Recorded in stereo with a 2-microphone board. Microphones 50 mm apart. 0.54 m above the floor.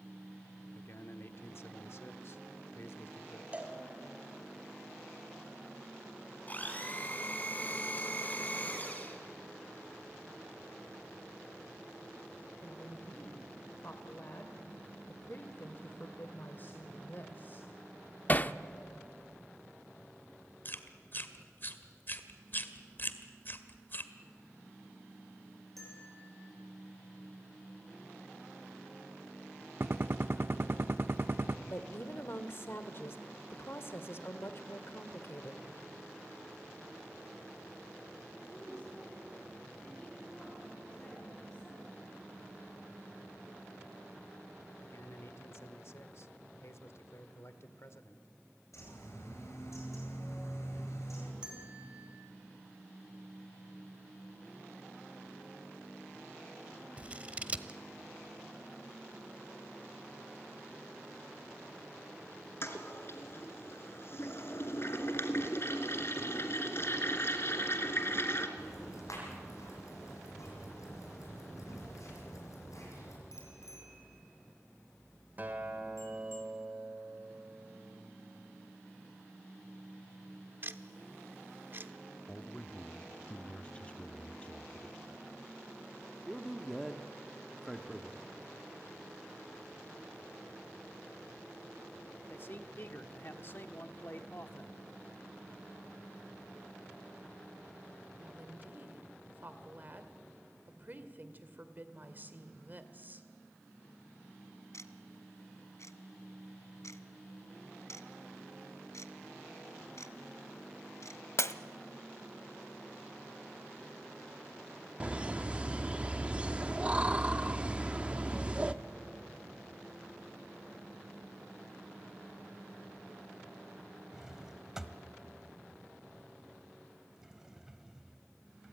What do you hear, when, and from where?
0.8 s a man speaking: 50° left (ahead or behind), 1.1 m
3.5 s a cowbell: 25° right (ahead or behind), 3 m
6.5 s a blender: 30° left (ahead or behind), 3.5 m
12.6 s a woman speaking: 45° left (ahead or behind), 1.6 m
18.3 s hammering: 35° left (ahead or behind), 0.7 m
20.6 s chewing: 40° left (ahead or behind), 1.6 m
25.8 s a bell: 5° left (ahead or behind), 8 m
29.8 s a gunshot: 50° right (ahead or behind), 0.5 m
31.7 s a woman speaking: 50° left (ahead or behind), 1.7 m
38.3 s a woman speaking: 15° left (ahead or behind), 6.5 m
44.8 s a man speaking: 60° left (ahead or behind), 1.4 m
48.7 s a bird: 70° left (ahead or behind), 10 m
51.4 s a bell: 15° right (ahead or behind), 5 m
57.0 s scissors: 25° right (ahead or behind), 1.1 m
62.6 s a toilet flushing: 50° left (ahead or behind), 2.5 m
68.6 s ticking: 80° left, 8.5 m
73.3 s a bicycle bell: 85° left, 6 m
75.4 s a guitar: 35° right (ahead or behind), 2.5 m
80.6 s ticking: 45° right (ahead or behind), 0.9 m
82.3 s a man speaking: 25° left (ahead or behind), 0.8 m
86.3 s a man speaking: centre (ahead or behind), 1.1 m
92.3 s a man speaking: 45° left (ahead or behind), 1.2 m
98.2 s a woman speaking: 40° right (ahead or behind), 2 m
104.7 s ticking: 70° left (ahead or behind), 0.9 m
111.4 s breaking glass: 65° left (ahead or behind), 0.8 m
115.0 s laughter: 25° right (ahead or behind), 0.8 m
124.1 s a drawer: 10° right (ahead or behind), 1.4 m